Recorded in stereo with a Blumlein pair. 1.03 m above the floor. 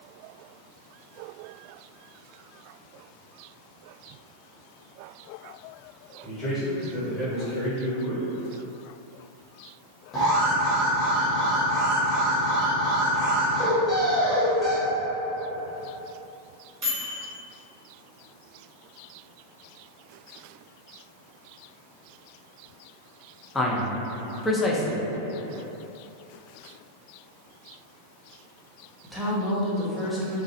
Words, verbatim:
Can you trace it to the head straight to the foot? I know. Precisely. Tom welded the first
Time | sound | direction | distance
6.2 | a man speaking | 25° left | 1.2 m
10.1 | an alarm | 15° left | 1.2 m
16.8 | a microwave | 25° right | 1.8 m
23.6 | a man speaking | 15° left | 0.6 m
29.0 | a woman speaking | 5° right | 0.9 m